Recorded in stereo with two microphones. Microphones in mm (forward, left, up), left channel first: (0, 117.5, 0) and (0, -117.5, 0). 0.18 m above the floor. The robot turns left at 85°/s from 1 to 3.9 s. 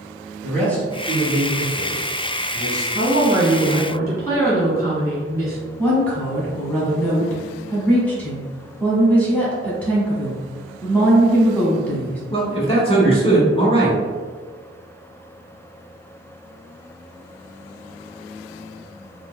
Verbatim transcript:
The rest we will get into. How long are you going to play our little comedy, Miss? One card, or rather note, had reached him while he was yet at Tankerville, reminding him of old days. Well, if that's understood, all right.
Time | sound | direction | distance
0.4 | a man speaking | 5° left (ahead or behind) | 1.0 m
3.0 | a woman speaking | 100° left | 1.7 m
5.8 | a woman speaking | 5° left (ahead or behind) | 1.1 m
12.3 | a man speaking | 25° left (ahead or behind) | 1.2 m